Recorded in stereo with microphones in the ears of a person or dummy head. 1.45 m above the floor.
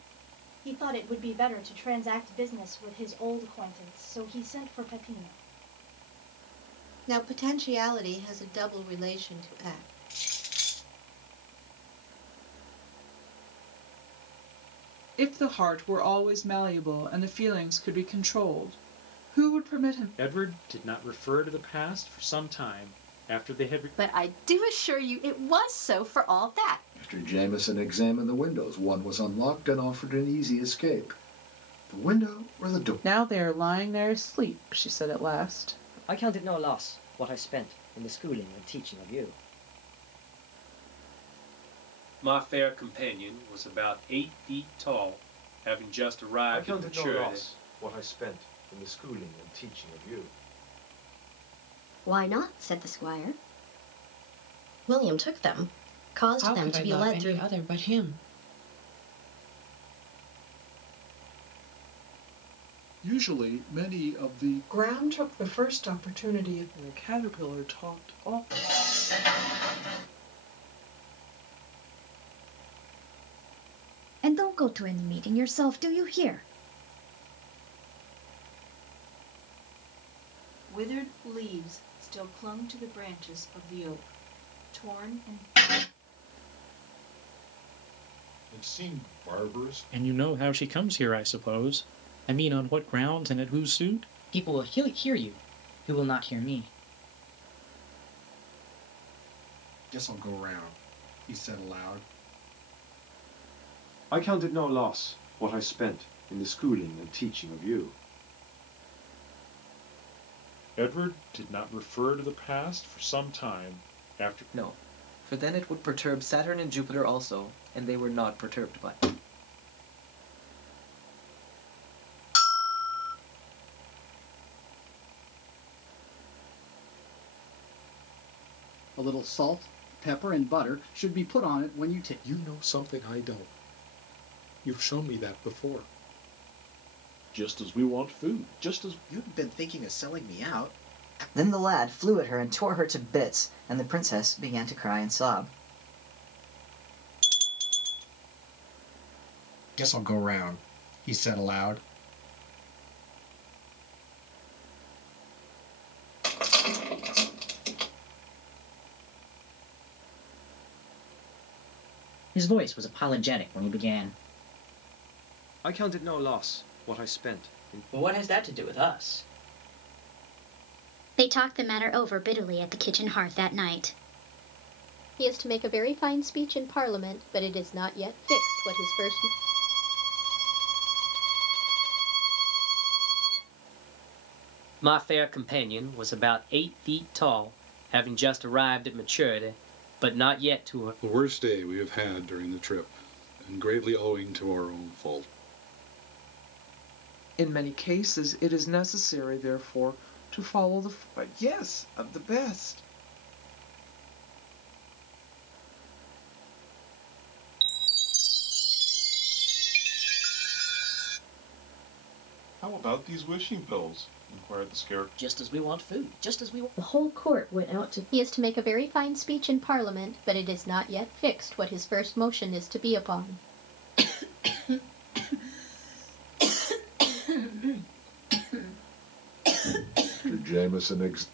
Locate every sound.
0.7 s a woman speaking: 30° right (ahead or behind), 1.7 m
7.1 s a woman speaking: 85° right, 1.2 m
10.1 s keys jangling: 45° left (ahead or behind), 0.7 m
15.2 s a woman speaking: 80° right, 0.7 m
20.2 s a man speaking: 55° left (ahead or behind), 0.6 m
24.0 s a woman speaking: 70° right (ahead or behind), 1.0 m
26.9 s a man speaking: 45° left (ahead or behind), 1.0 m
33.0 s a woman speaking: 10° right (ahead or behind), 0.7 m
36.1 s a man speaking: 30° left (ahead or behind), 0.5 m
42.2 s a man speaking: 45° right (ahead or behind), 1.3 m
46.5 s a man speaking: 5° left (ahead or behind), 1.7 m
52.1 s a woman speaking: 80° left, 0.7 m
54.9 s a woman speaking: 70° right (ahead or behind), 0.9 m
56.4 s a woman speaking: 75° right (ahead or behind), 1.0 m
63.0 s a man speaking: 65° right (ahead or behind), 1.2 m
64.7 s a woman speaking: 25° right (ahead or behind), 2 m
66.8 s a woman speaking: 35° right (ahead or behind), 1.0 m
68.5 s dishes clattering: 40° left (ahead or behind), 2 m
74.2 s a woman speaking: 45° right (ahead or behind), 0.5 m
80.7 s a woman speaking: 30° right (ahead or behind), 2 m
85.6 s writing: 35° left (ahead or behind), 2.5 m
88.5 s a man speaking: 30° right (ahead or behind), 1.9 m
89.9 s a man speaking: 55° right (ahead or behind), 0.5 m
94.3 s a man speaking: 30° left (ahead or behind), 0.8 m
99.9 s a man speaking: 40° right (ahead or behind), 1.9 m
104.1 s a man speaking: centre (ahead or behind), 1.9 m
110.8 s a man speaking: 30° left (ahead or behind), 0.6 m
114.5 s a man speaking: 50° right (ahead or behind), 0.9 m
119.0 s a thud: 35° left (ahead or behind), 2 m
122.3 s a bell: 70° left (ahead or behind), 1.0 m
129.0 s a man speaking: 55° left (ahead or behind), 0.6 m
132.2 s a man speaking: 60° left (ahead or behind), 0.8 m
137.3 s a man speaking: centre (ahead or behind), 0.6 m
139.1 s a man speaking: 55° left (ahead or behind), 0.9 m
141.3 s a man speaking: 15° right (ahead or behind), 1.0 m
147.2 s a bell: 35° right (ahead or behind), 1.3 m
149.8 s a man speaking: 50° left (ahead or behind), 1.2 m
156.2 s a rattle: 5° left (ahead or behind), 1.7 m
162.3 s a man speaking: 45° left (ahead or behind), 0.6 m
165.6 s a man speaking: 55° left (ahead or behind), 0.5 m
167.9 s a man speaking: 25° right (ahead or behind), 1.9 m
171.2 s a woman speaking: 55° right (ahead or behind), 0.6 m
175.2 s a woman speaking: 20° left (ahead or behind), 0.5 m
178.3 s a violin: 75° right (ahead or behind), 0.9 m
184.8 s a man speaking: 55° right (ahead or behind), 0.5 m
191.0 s a man speaking: 60° right (ahead or behind), 0.7 m
197.4 s a woman speaking: 65° left (ahead or behind), 0.7 m
201.2 s a woman speaking: 65° left (ahead or behind), 0.8 m
207.6 s a chime: 65° right (ahead or behind), 0.5 m
212.6 s a man speaking: 25° right (ahead or behind), 1.4 m
215.2 s a man speaking: 80° right, 1.2 m
216.8 s a woman speaking: 15° left (ahead or behind), 0.8 m
218.1 s a woman speaking: 15° right (ahead or behind), 0.6 m
224.0 s a cough: 40° right (ahead or behind), 1.9 m
230.1 s a man speaking: 10° right (ahead or behind), 1.1 m